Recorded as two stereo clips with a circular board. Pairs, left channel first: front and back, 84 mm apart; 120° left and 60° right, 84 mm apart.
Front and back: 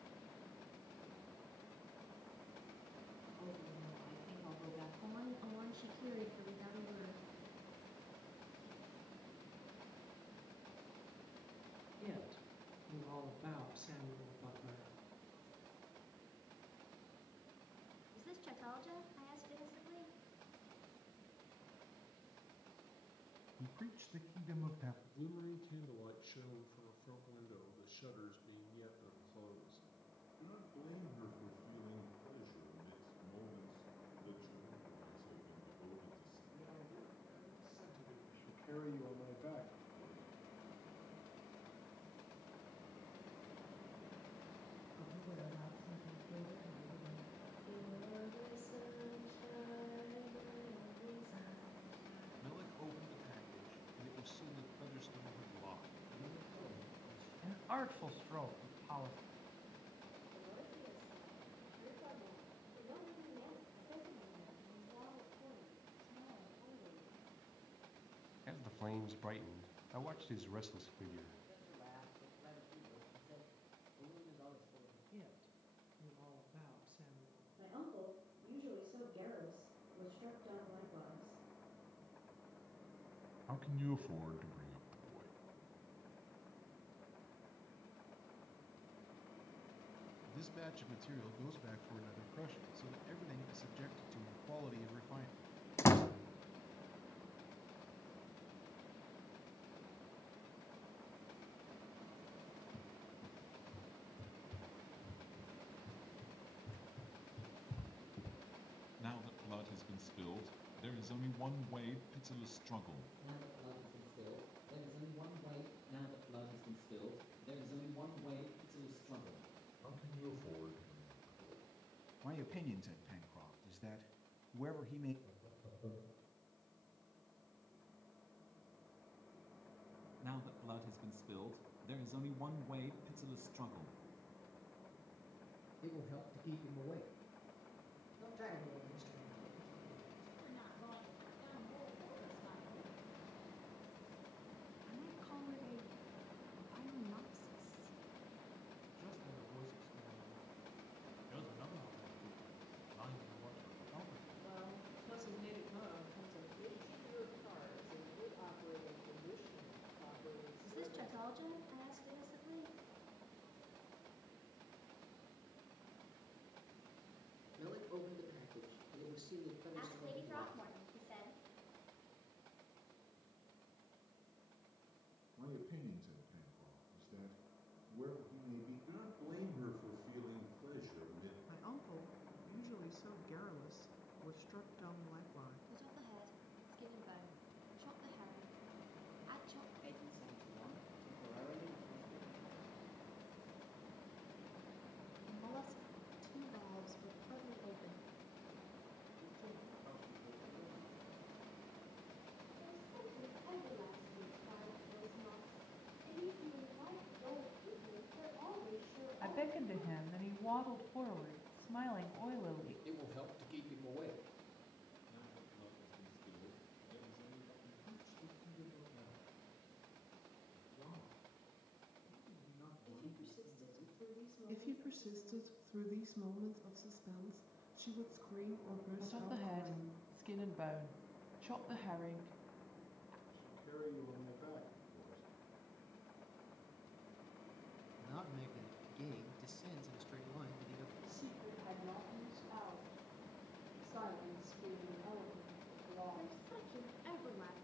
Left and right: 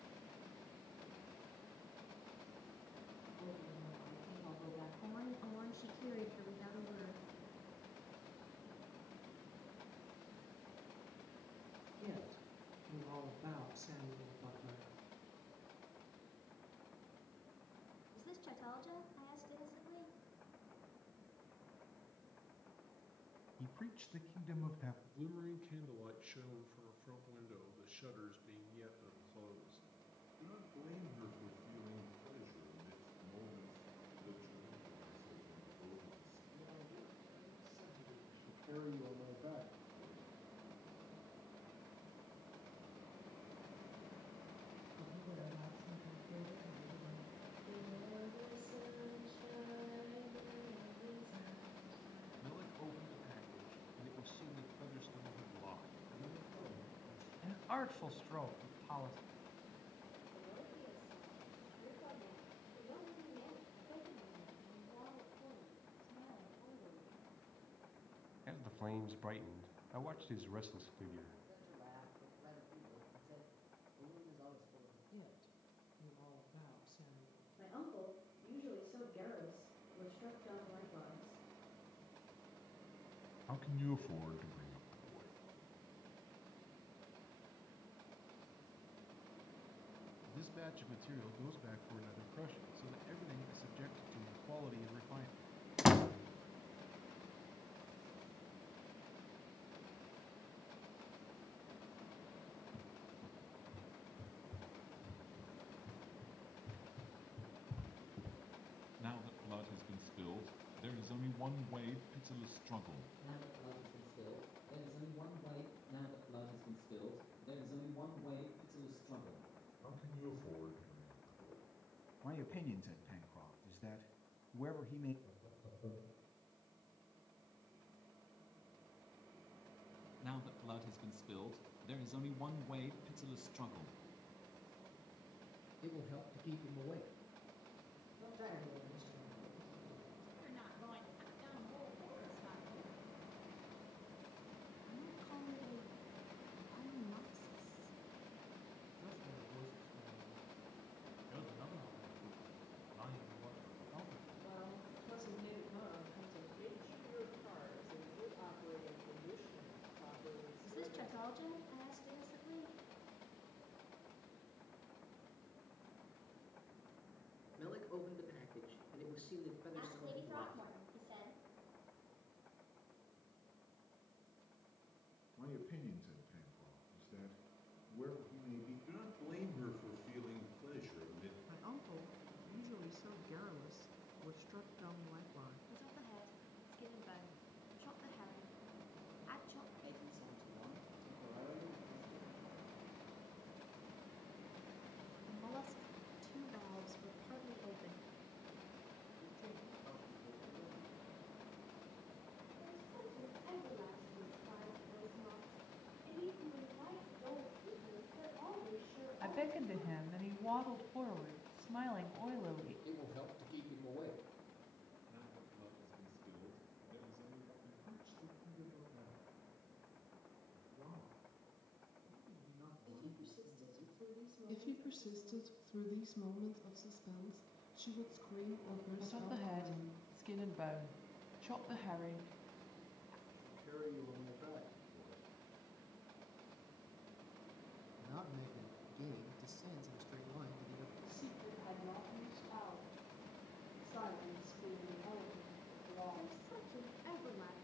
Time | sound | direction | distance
3.4 | a woman speaking | 85° left | 3 m
5.0 | a woman speaking | 160° left | 2.5 m
12.0 | a woman speaking | 105° right | 4 m
18.1 | a woman speaking | 105° left | 2.5 m
23.6 | a man speaking | 175° right | 1.2 m
25.0 | a man speaking | 15° left | 2.5 m
30.4 | a man speaking | 10° right | 4 m
36.5 | a man speaking | 100° right | 6 m
38.3 | a man speaking | 60° right | 4 m
45.0 | a woman speaking | 70° right | 2.5 m
47.4 | singing | 65° right | 7.5 m
52.4 | a man speaking | 85° left | 1.0 m
56.1 | a man speaking | straight behind | 9 m
57.4 | a man speaking | 165° right | 1.1 m
60.3 | a woman speaking | 150° left | 9.5 m
63.7 | a woman speaking | 135° left | 4.5 m
68.5 | a man speaking | 105° right | 1.1 m
71.5 | a man speaking | 100° right | 6.5 m
75.1 | a woman speaking | 105° left | 3 m
77.6 | a woman speaking | 160° right | 7.5 m
83.5 | a man speaking | 150° left | 1.2 m
90.3 | a man speaking | 70° right | 1.0 m
95.8 | a door slam | 20° left | 1.2 m
102.7 | a cupboard door | 15° right | 0.9 m
109.0 | a man speaking | 80° right | 1.1 m
113.2 | a man speaking | 155° left | 6 m
115.9 | a man speaking | 85° left | 5 m
119.8 | a man speaking | 90° left | 8 m
122.2 | a man speaking | 95° left | 1.1 m
125.2 | laughter | 75° left | 6.5 m
130.2 | a man speaking | 135° right | 1.4 m
135.8 | a man speaking | 50° left | 2 m
138.2 | a man speaking | 90° right | 8 m
140.4 | a woman speaking | 25° left | 5 m
144.9 | a woman speaking | 100° left | 1.7 m
148.9 | a man speaking | 80° right | 1.4 m
154.4 | a woman speaking | 95° left | 5 m
156.6 | a woman speaking | 60° left | 8 m
160.6 | a woman speaking | 150° left | 2.5 m
167.6 | a man speaking | 170° right | 3.5 m
169.8 | a woman speaking | 75° right | 5.5 m
175.4 | a man speaking | 170° right | 2.5 m
178.9 | a man speaking | 150° right | 4 m
181.5 | a woman speaking | 30° right | 1.6 m
185.7 | a woman speaking | straight behind | 1.8 m
189.8 | a man speaking | 75° right | 4.5 m
195.3 | a woman speaking | 35° left | 2 m
199.2 | a man speaking | straight behind | 4.5 m
202.6 | a woman speaking | 120° right | 10 m
209.2 | a woman speaking | 5° right | 1.2 m
212.8 | a man speaking | 95° left | 5 m
215.1 | a man speaking | 5° right | 4 m
217.6 | a man speaking | 40° right | 4.5 m
222.9 | a woman speaking | 75° right | 7 m
224.5 | a woman speaking | 125° left | 3 m
229.0 | a woman speaking | 125° right | 1.1 m
233.3 | a man speaking | 15° right | 3.5 m
238.0 | a man speaking | 85° right | 1.6 m
241.0 | a woman speaking | 140° left | 6 m
246.2 | a woman speaking | 70° left | 2 m